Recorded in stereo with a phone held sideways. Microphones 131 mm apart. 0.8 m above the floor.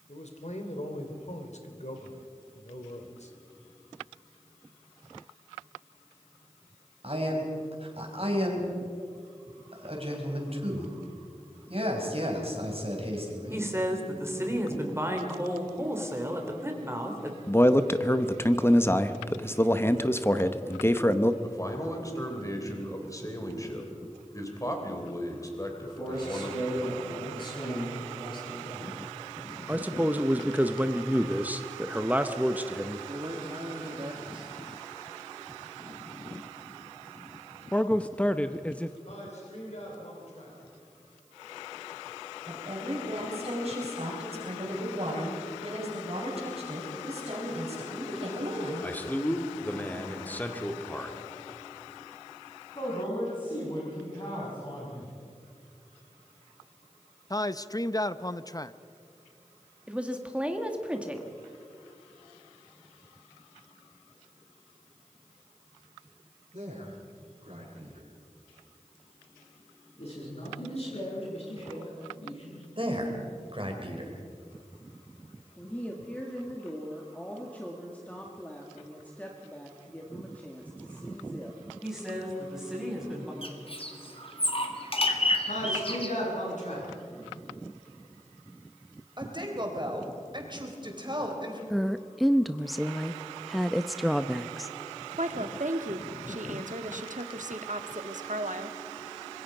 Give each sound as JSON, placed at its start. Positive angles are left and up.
{"t": 0.1, "sound": "a man speaking", "side_deg": 60, "distance_m": 2.5}
{"t": 7.0, "sound": "a man speaking", "side_deg": -45, "distance_m": 4.0}
{"t": 13.5, "sound": "a woman speaking", "side_deg": -20, "distance_m": 3.0}
{"t": 17.5, "sound": "a man speaking", "side_deg": 20, "distance_m": 0.8}
{"t": 21.4, "sound": "a man speaking", "side_deg": 25, "distance_m": 3.0}
{"t": 25.9, "sound": "a man speaking", "side_deg": 40, "distance_m": 9.5}
{"t": 29.7, "sound": "a man speaking", "side_deg": -10, "distance_m": 0.7}
{"t": 33.1, "sound": "a man speaking", "side_deg": -40, "distance_m": 1.6}
{"t": 37.7, "sound": "a man speaking", "side_deg": 10, "distance_m": 0.5}
{"t": 39.0, "sound": "a man speaking", "side_deg": 60, "distance_m": 4.0}
{"t": 42.5, "sound": "a woman speaking", "side_deg": -50, "distance_m": 4.5}
{"t": 48.8, "sound": "a man speaking", "side_deg": 15, "distance_m": 1.9}
{"t": 52.8, "sound": "a man speaking", "side_deg": 40, "distance_m": 5.0}
{"t": 57.3, "sound": "a man speaking", "side_deg": 30, "distance_m": 0.6}
{"t": 59.9, "sound": "a woman speaking", "side_deg": -10, "distance_m": 1.7}
{"t": 66.5, "sound": "a man speaking", "side_deg": -55, "distance_m": 8.0}
{"t": 70.0, "sound": "a man speaking", "side_deg": 55, "distance_m": 9.0}
{"t": 72.8, "sound": "a man speaking", "side_deg": -40, "distance_m": 3.5}
{"t": 75.6, "sound": "a woman speaking", "side_deg": 10, "distance_m": 1.8}
{"t": 81.8, "sound": "a woman speaking", "side_deg": -5, "distance_m": 6.5}
{"t": 83.4, "sound": "a bird", "side_deg": 45, "distance_m": 2.0}
{"t": 85.5, "sound": "a man speaking", "side_deg": 65, "distance_m": 8.5}
{"t": 89.2, "sound": "a woman speaking", "side_deg": -35, "distance_m": 3.5}
{"t": 91.7, "sound": "a woman speaking", "side_deg": 0, "distance_m": 0.5}
{"t": 95.1, "sound": "a woman speaking", "side_deg": -75, "distance_m": 1.3}